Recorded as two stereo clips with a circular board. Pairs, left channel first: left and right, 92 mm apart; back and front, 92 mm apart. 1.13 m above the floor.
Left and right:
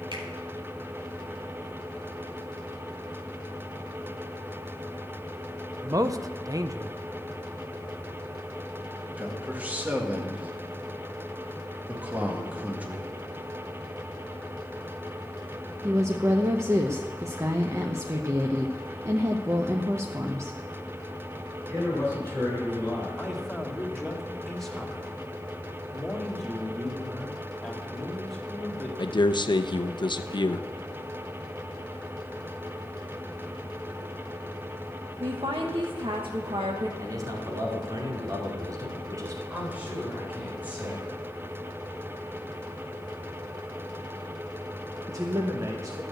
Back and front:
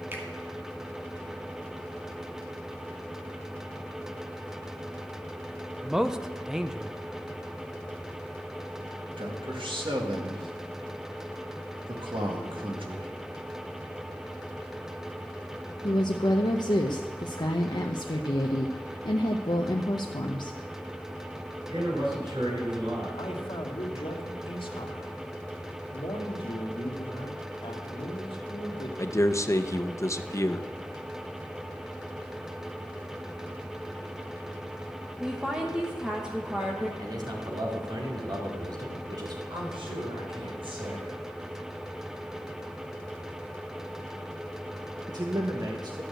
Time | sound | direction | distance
0.1 | a finger snap | 65° right | 2 m
5.8 | a man speaking | 80° right | 0.7 m
9.2 | a man speaking | 20° right | 1.9 m
15.8 | a woman speaking | 145° right | 0.7 m
21.7 | a man speaking | 20° left | 7.5 m
23.2 | a man speaking | 175° left | 2 m
29.0 | a man speaking | 120° left | 0.7 m
35.2 | a woman speaking | 80° right | 1.2 m
37.0 | a man speaking | 40° right | 2.5 m
39.5 | a woman speaking | 15° right | 4.5 m
45.1 | a man speaking | 40° right | 1.1 m